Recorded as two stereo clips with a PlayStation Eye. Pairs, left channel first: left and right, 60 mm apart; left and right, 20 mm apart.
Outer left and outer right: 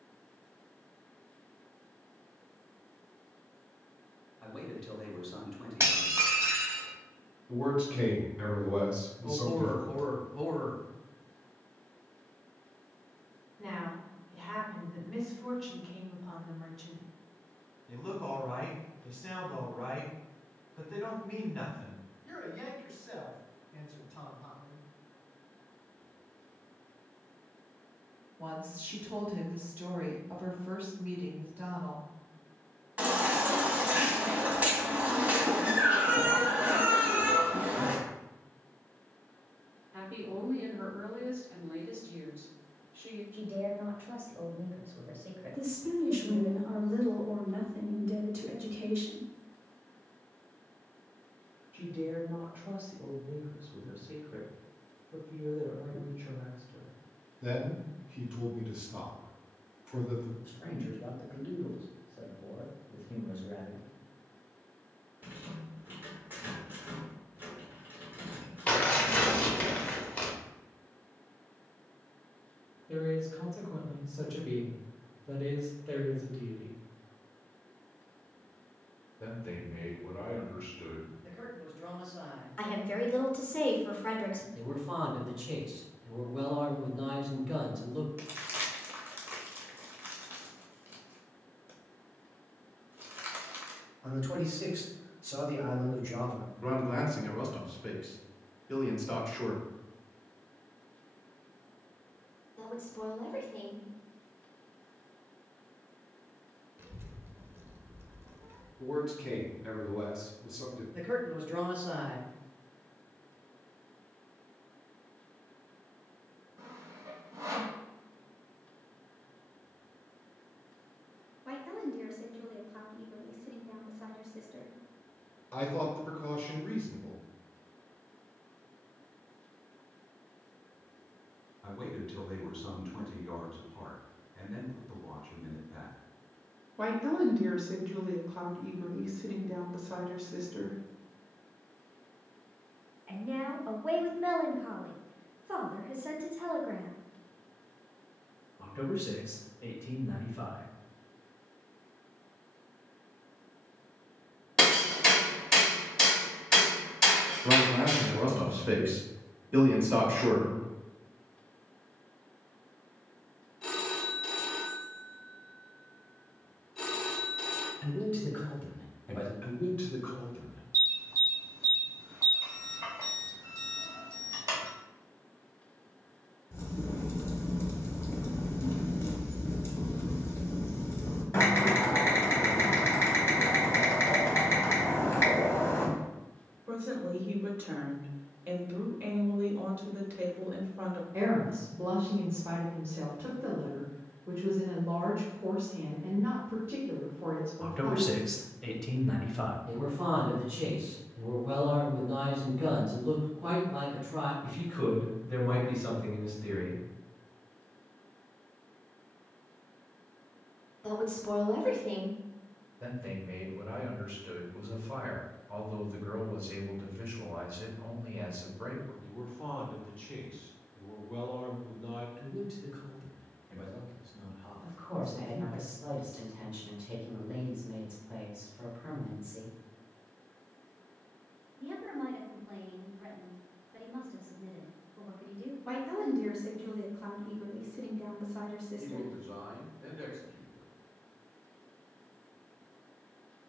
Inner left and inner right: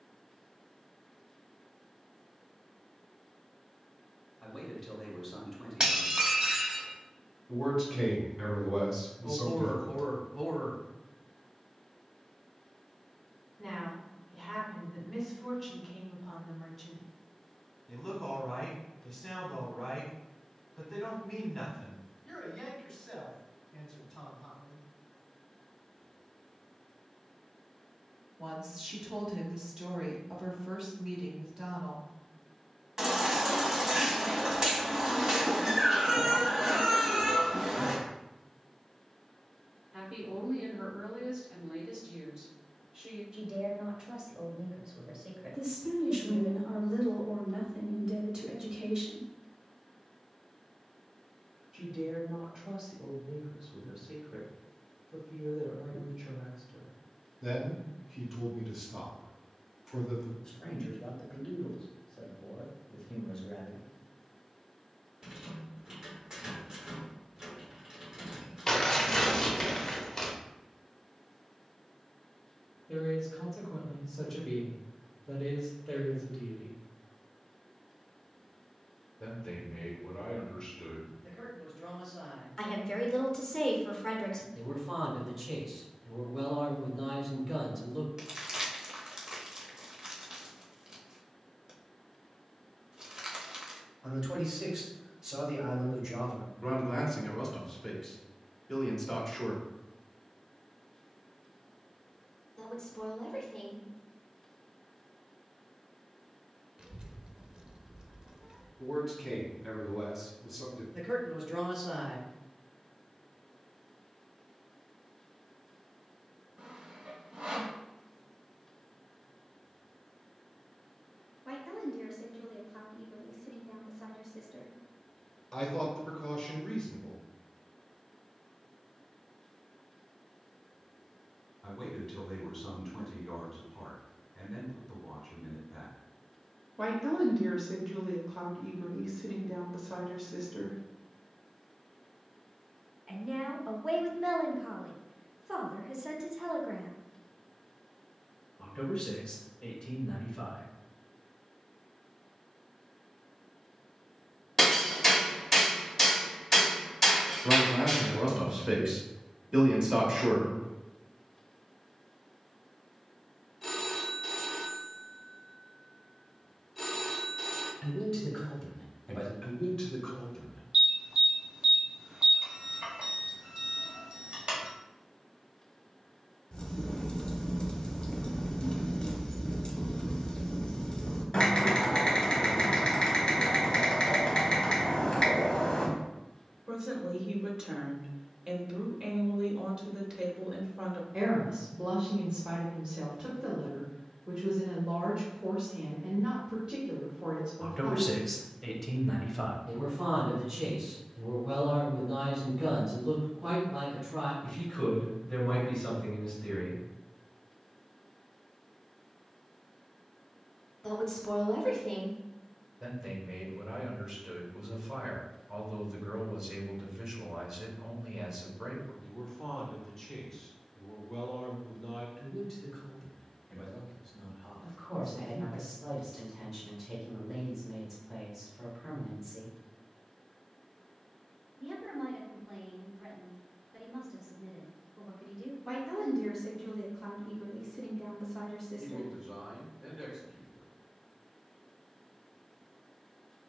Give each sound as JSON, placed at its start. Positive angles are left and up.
{"t": 4.4, "sound": "a man speaking", "side_deg": 5, "distance_m": 1.3}
{"t": 5.8, "sound": "dishes clattering", "side_deg": -50, "distance_m": 0.9}
{"t": 7.5, "sound": "a man speaking", "side_deg": -15, "distance_m": 1.6}
{"t": 9.2, "sound": "a man speaking", "side_deg": 10, "distance_m": 0.9}
{"t": 13.6, "sound": "a woman speaking", "side_deg": 0, "distance_m": 1.2}
{"t": 17.9, "sound": "a man speaking", "side_deg": 15, "distance_m": 1.1}
{"t": 22.2, "sound": "a man speaking", "side_deg": 15, "distance_m": 1.9}
{"t": 28.4, "sound": "a woman speaking", "side_deg": -30, "distance_m": 1.1}
{"t": 33.0, "sound": "a baby crying", "side_deg": -25, "distance_m": 0.8}
{"t": 39.9, "sound": "a woman speaking", "side_deg": -40, "distance_m": 1.4}
{"t": 43.3, "sound": "a woman speaking", "side_deg": -40, "distance_m": 1.2}
{"t": 45.5, "sound": "a woman speaking", "side_deg": -40, "distance_m": 1.9}
{"t": 51.7, "sound": "a woman speaking", "side_deg": -30, "distance_m": 1.3}
{"t": 57.4, "sound": "a man speaking", "side_deg": -15, "distance_m": 1.2}
{"t": 60.4, "sound": "a man speaking", "side_deg": 35, "distance_m": 1.4}
{"t": 65.2, "sound": "a rattle", "side_deg": -35, "distance_m": 1.1}
{"t": 68.7, "sound": "tearing paper", "side_deg": 25, "distance_m": 0.9}
{"t": 72.9, "sound": "a man speaking", "side_deg": 0, "distance_m": 1.7}
{"t": 79.2, "sound": "a man speaking", "side_deg": 25, "distance_m": 1.1}
{"t": 81.2, "sound": "a man speaking", "side_deg": -5, "distance_m": 1.6}
{"t": 82.6, "sound": "a woman speaking", "side_deg": 25, "distance_m": 0.8}
{"t": 84.5, "sound": "a man speaking", "side_deg": -10, "distance_m": 1.1}
{"t": 88.2, "sound": "crumpling", "side_deg": -40, "distance_m": 0.8}
{"t": 94.0, "sound": "a man speaking", "side_deg": -40, "distance_m": 1.8}
{"t": 96.6, "sound": "a man speaking", "side_deg": 0, "distance_m": 0.8}
{"t": 102.6, "sound": "a woman speaking", "side_deg": 20, "distance_m": 1.1}
{"t": 106.8, "sound": "a child speaking", "side_deg": -40, "distance_m": 0.5}
{"t": 108.8, "sound": "a man speaking", "side_deg": -10, "distance_m": 1.4}
{"t": 110.9, "sound": "a man speaking", "side_deg": -25, "distance_m": 1.0}
{"t": 116.6, "sound": "sawing", "side_deg": -70, "distance_m": 0.7}
{"t": 121.5, "sound": "a woman speaking", "side_deg": -10, "distance_m": 1.1}
{"t": 125.5, "sound": "a man speaking", "side_deg": 20, "distance_m": 1.0}
{"t": 131.6, "sound": "a man speaking", "side_deg": 5, "distance_m": 1.0}
{"t": 136.8, "sound": "a woman speaking", "side_deg": -5, "distance_m": 1.2}
{"t": 143.1, "sound": "a woman speaking", "side_deg": -30, "distance_m": 0.8}
{"t": 148.6, "sound": "a man speaking", "side_deg": 45, "distance_m": 1.3}
{"t": 154.6, "sound": "hammering", "side_deg": 10, "distance_m": 1.4}
{"t": 157.4, "sound": "a man speaking", "side_deg": -40, "distance_m": 0.9}
{"t": 163.6, "sound": "a phone ringing", "side_deg": 10, "distance_m": 0.6}
{"t": 167.8, "sound": "a man speaking", "side_deg": 25, "distance_m": 1.0}
{"t": 169.4, "sound": "a man speaking", "side_deg": 25, "distance_m": 1.3}
{"t": 170.7, "sound": "an alarm", "side_deg": -60, "distance_m": 1.3}
{"t": 176.5, "sound": "a crack", "side_deg": 45, "distance_m": 0.8}
{"t": 181.3, "sound": "typing on a keyboard", "side_deg": 45, "distance_m": 1.1}
{"t": 186.7, "sound": "a woman speaking", "side_deg": -40, "distance_m": 1.0}
{"t": 191.1, "sound": "a woman speaking", "side_deg": -45, "distance_m": 1.1}
{"t": 197.6, "sound": "a man speaking", "side_deg": 5, "distance_m": 0.8}
{"t": 199.7, "sound": "a man speaking", "side_deg": -30, "distance_m": 1.3}
{"t": 204.4, "sound": "a man speaking", "side_deg": 35, "distance_m": 1.6}
{"t": 210.8, "sound": "a woman speaking", "side_deg": 10, "distance_m": 0.8}
{"t": 212.8, "sound": "a man speaking", "side_deg": -35, "distance_m": 1.5}
{"t": 219.0, "sound": "a man speaking", "side_deg": 15, "distance_m": 1.0}
{"t": 222.2, "sound": "a man speaking", "side_deg": 0, "distance_m": 1.6}
{"t": 224.6, "sound": "a woman speaking", "side_deg": -20, "distance_m": 1.6}
{"t": 231.6, "sound": "a woman speaking", "side_deg": -35, "distance_m": 1.4}
{"t": 235.7, "sound": "a woman speaking", "side_deg": 5, "distance_m": 1.5}
{"t": 238.8, "sound": "a man speaking", "side_deg": -40, "distance_m": 1.6}